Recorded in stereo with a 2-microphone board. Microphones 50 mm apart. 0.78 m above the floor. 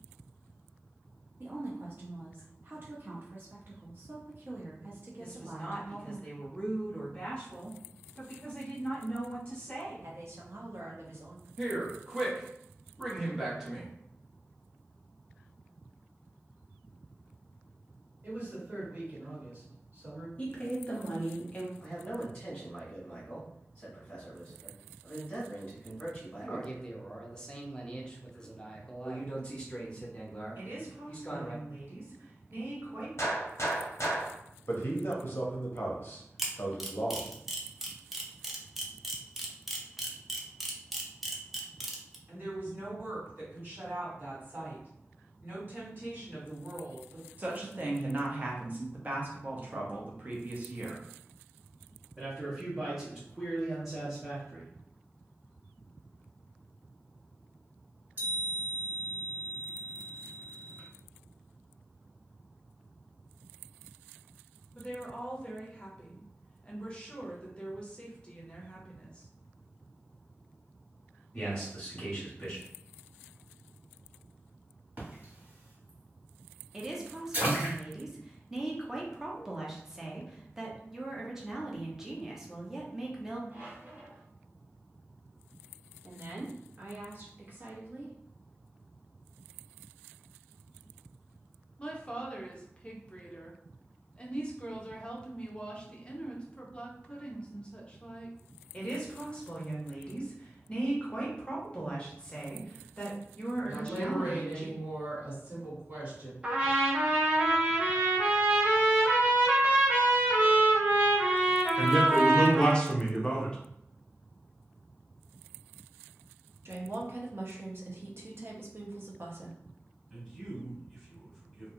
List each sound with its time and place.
1.4 s a woman speaking: 45° right (ahead or behind), 0.6 m
5.2 s a woman speaking: 25° left (ahead or behind), 1.4 m
10.0 s a woman speaking: 60° right (ahead or behind), 0.7 m
11.6 s a man speaking: 10° right (ahead or behind), 0.9 m
18.2 s a man speaking: 45° right (ahead or behind), 1.7 m
20.4 s a woman speaking: 25° left (ahead or behind), 1.0 m
21.8 s a man speaking: 20° left (ahead or behind), 1.0 m
26.4 s a man speaking: 15° left (ahead or behind), 0.6 m
29.0 s a man speaking: 25° left (ahead or behind), 0.6 m
30.6 s a woman speaking: 50° right (ahead or behind), 1.5 m
33.2 s a gunshot: 65° left (ahead or behind), 0.6 m
34.7 s a man speaking: 45° left (ahead or behind), 0.6 m
36.4 s a camera shutter: 5° right (ahead or behind), 0.5 m
42.3 s a woman speaking: 40° right (ahead or behind), 1.9 m
47.4 s a woman speaking: 35° right (ahead or behind), 0.6 m
52.2 s a man speaking: 15° right (ahead or behind), 0.8 m
58.2 s a chime: 45° right (ahead or behind), 1.9 m
64.8 s a woman speaking: 20° left (ahead or behind), 0.7 m
71.3 s a man speaking: 10° left (ahead or behind), 1.3 m
75.0 s a splash: 40° right (ahead or behind), 1.4 m
76.7 s a woman speaking: 10° right (ahead or behind), 0.6 m
83.5 s a squeak: 35° right (ahead or behind), 1.8 m
86.0 s a woman speaking: 40° right (ahead or behind), 1.0 m
91.8 s a woman speaking: 20° left (ahead or behind), 0.6 m
98.7 s a woman speaking: 20° left (ahead or behind), 0.7 m
103.7 s a woman speaking: 30° right (ahead or behind), 1.9 m
106.4 s a trumpet: 25° right (ahead or behind), 0.7 m
111.8 s a man speaking: 20° left (ahead or behind), 0.5 m
116.7 s a woman speaking: 50° right (ahead or behind), 0.6 m
120.1 s a man speaking: 10° right (ahead or behind), 1.4 m